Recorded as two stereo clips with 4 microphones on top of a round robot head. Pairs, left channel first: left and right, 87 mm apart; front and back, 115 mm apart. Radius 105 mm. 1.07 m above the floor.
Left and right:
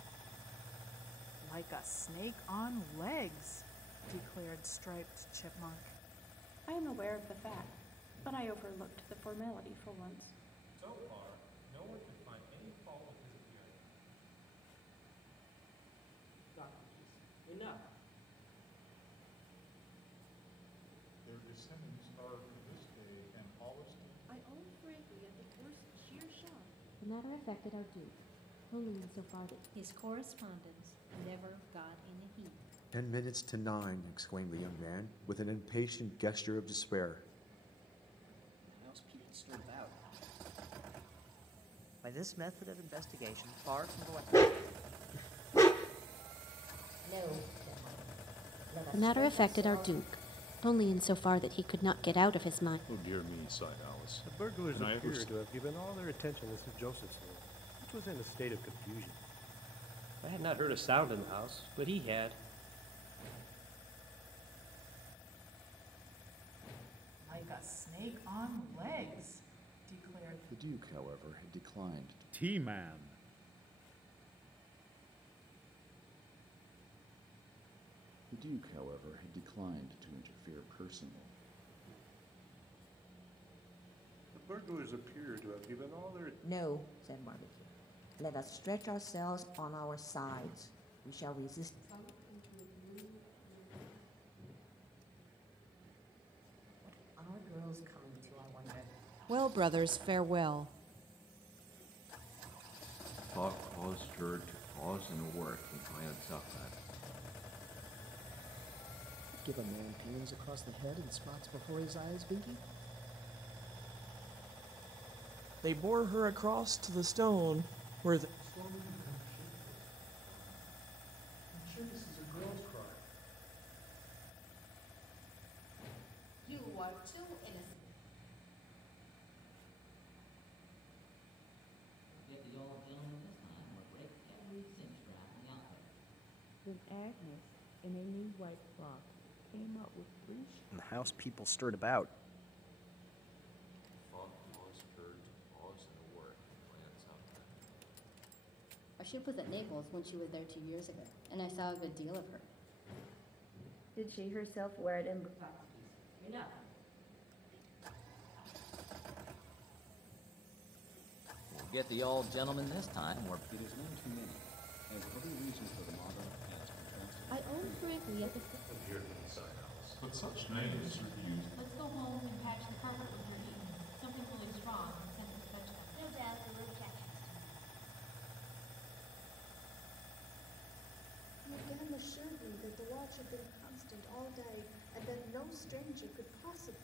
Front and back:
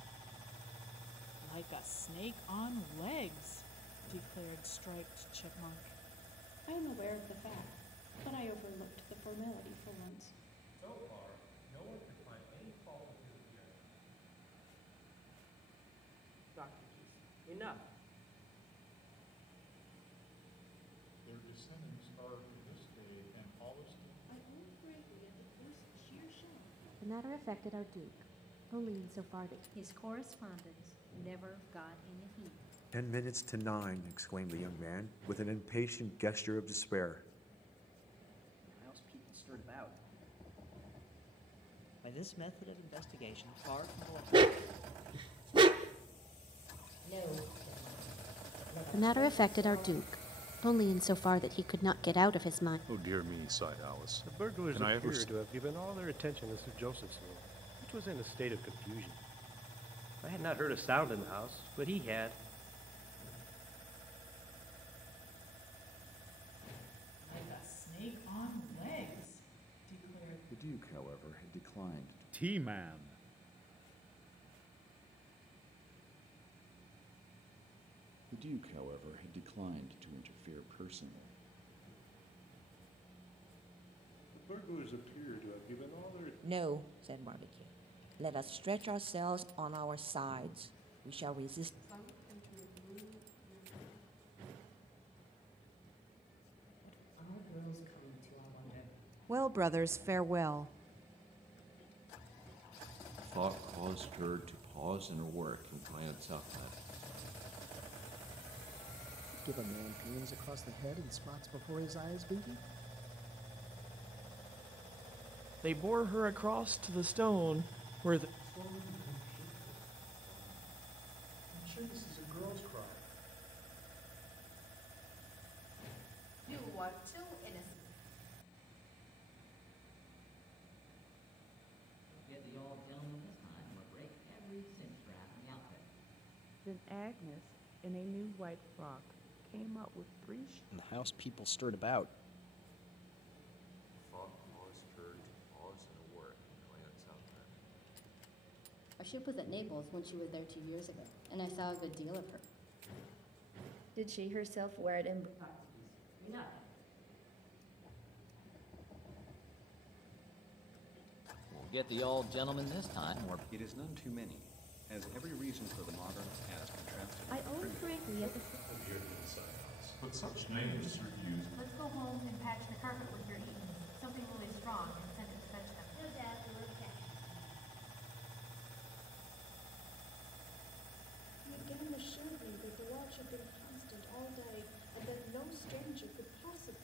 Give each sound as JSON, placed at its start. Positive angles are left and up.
{"t": 1.4, "sound": "a woman speaking", "azimuth_deg": 30, "distance_m": 0.9}
{"t": 6.7, "sound": "a woman speaking", "azimuth_deg": 20, "distance_m": 2.5}
{"t": 10.8, "sound": "a man speaking", "azimuth_deg": -70, "distance_m": 9.5}
{"t": 16.6, "sound": "a man speaking", "azimuth_deg": 105, "distance_m": 4.0}
{"t": 21.2, "sound": "a man speaking", "azimuth_deg": 45, "distance_m": 5.5}
{"t": 24.3, "sound": "a woman speaking", "azimuth_deg": -20, "distance_m": 3.5}
{"t": 27.0, "sound": "a woman speaking", "azimuth_deg": 120, "distance_m": 1.3}
{"t": 29.8, "sound": "a woman speaking", "azimuth_deg": -95, "distance_m": 1.7}
{"t": 32.9, "sound": "a man speaking", "azimuth_deg": 65, "distance_m": 1.1}
{"t": 38.6, "sound": "a man speaking", "azimuth_deg": -100, "distance_m": 2.5}
{"t": 42.0, "sound": "a man speaking", "azimuth_deg": -35, "distance_m": 1.1}
{"t": 44.3, "sound": "a dog barking", "azimuth_deg": 155, "distance_m": 0.7}
{"t": 47.0, "sound": "a woman speaking", "azimuth_deg": -50, "distance_m": 4.5}
{"t": 48.9, "sound": "a woman speaking", "azimuth_deg": 55, "distance_m": 0.6}
{"t": 52.9, "sound": "a man speaking", "azimuth_deg": 125, "distance_m": 0.5}
{"t": 54.2, "sound": "a man speaking", "azimuth_deg": 120, "distance_m": 0.8}
{"t": 60.2, "sound": "a man speaking", "azimuth_deg": -100, "distance_m": 1.1}
{"t": 67.2, "sound": "a woman speaking", "azimuth_deg": -35, "distance_m": 5.5}
{"t": 70.5, "sound": "a man speaking", "azimuth_deg": -60, "distance_m": 1.3}
{"t": 72.3, "sound": "a man speaking", "azimuth_deg": -125, "distance_m": 0.7}
{"t": 78.3, "sound": "a man speaking", "azimuth_deg": -140, "distance_m": 1.1}
{"t": 84.3, "sound": "a man speaking", "azimuth_deg": -35, "distance_m": 3.0}
{"t": 86.4, "sound": "a woman speaking", "azimuth_deg": 140, "distance_m": 1.1}
{"t": 91.8, "sound": "a woman speaking", "azimuth_deg": 80, "distance_m": 10.0}
{"t": 96.8, "sound": "a woman speaking", "azimuth_deg": -30, "distance_m": 5.5}
{"t": 99.3, "sound": "a woman speaking", "azimuth_deg": -110, "distance_m": 0.6}
{"t": 103.2, "sound": "a man speaking", "azimuth_deg": 160, "distance_m": 1.4}
{"t": 109.3, "sound": "a man speaking", "azimuth_deg": -120, "distance_m": 0.9}
{"t": 115.6, "sound": "a woman speaking", "azimuth_deg": -105, "distance_m": 0.5}
{"t": 118.4, "sound": "a man speaking", "azimuth_deg": -100, "distance_m": 5.5}
{"t": 121.5, "sound": "a man speaking", "azimuth_deg": 135, "distance_m": 6.0}
{"t": 126.4, "sound": "a woman speaking", "azimuth_deg": 75, "distance_m": 7.5}
{"t": 132.1, "sound": "a man speaking", "azimuth_deg": 60, "distance_m": 8.5}
{"t": 136.7, "sound": "a woman speaking", "azimuth_deg": 95, "distance_m": 0.9}
{"t": 140.7, "sound": "a man speaking", "azimuth_deg": 30, "distance_m": 0.5}
{"t": 144.0, "sound": "a man speaking", "azimuth_deg": 60, "distance_m": 4.0}
{"t": 149.0, "sound": "a woman speaking", "azimuth_deg": 55, "distance_m": 2.0}
{"t": 154.0, "sound": "a woman speaking", "azimuth_deg": 165, "distance_m": 1.3}
{"t": 155.4, "sound": "a man speaking", "azimuth_deg": -115, "distance_m": 9.5}
{"t": 161.5, "sound": "a man speaking", "azimuth_deg": 50, "distance_m": 1.0}
{"t": 163.5, "sound": "a man speaking", "azimuth_deg": 95, "distance_m": 2.0}
{"t": 167.3, "sound": "a woman speaking", "azimuth_deg": -105, "distance_m": 1.5}
{"t": 168.7, "sound": "a man speaking", "azimuth_deg": -165, "distance_m": 5.5}
{"t": 170.0, "sound": "a man speaking", "azimuth_deg": 65, "distance_m": 7.0}
{"t": 171.6, "sound": "a woman speaking", "azimuth_deg": 70, "distance_m": 9.0}
{"t": 175.9, "sound": "a woman speaking", "azimuth_deg": -75, "distance_m": 7.5}
{"t": 181.4, "sound": "a woman speaking", "azimuth_deg": 40, "distance_m": 4.0}